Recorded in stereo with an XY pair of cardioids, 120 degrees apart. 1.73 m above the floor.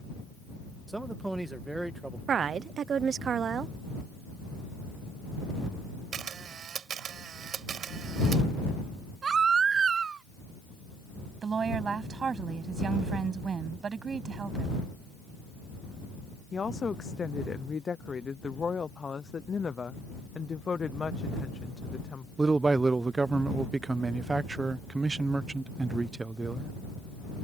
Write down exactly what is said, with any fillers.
Some of the ponies are very troublesome. Pride, echoed Miss Carlyle. The lawyer laughed heartily at his young friend's whim, but agreed to help him. He also extended and redecorated the royal palace at Nineveh and devoted much attention to the temple. Little by little, the government will become manufacturer, commission merchant, and retail dealer.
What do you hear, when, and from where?
0.9 s a man speaking: 10° right
2.3 s a woman speaking: 45° right
6.1 s a camera shutter: 50° right
9.2 s a baby crying: 35° right
11.4 s a woman speaking: 35° right
16.5 s a woman speaking: 25° left
22.4 s a man speaking: 25° right